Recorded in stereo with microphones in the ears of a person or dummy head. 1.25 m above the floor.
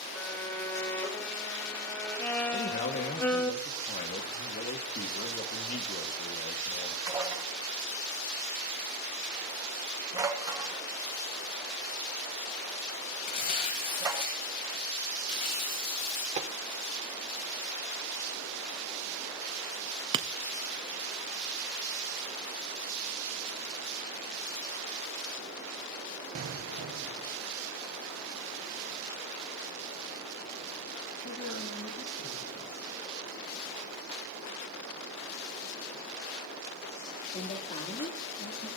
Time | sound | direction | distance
0.1 | a violin | 10° left (ahead or behind) | 1.3 m
2.5 | a man speaking | 45° left (ahead or behind) | 1.5 m
7.1 | dishes clattering | 15° right (ahead or behind) | 1.2 m
13.2 | tearing paper | 45° left (ahead or behind) | 2.5 m
16.4 | tapping | 40° right (ahead or behind) | 1.0 m
20.1 | breaking glass | 25° right (ahead or behind) | 0.6 m
26.4 | an explosion | 70° right (ahead or behind) | 0.5 m
31.2 | a woman speaking | 35° left (ahead or behind) | 9 m
37.3 | a woman speaking | 35° left (ahead or behind) | 2.5 m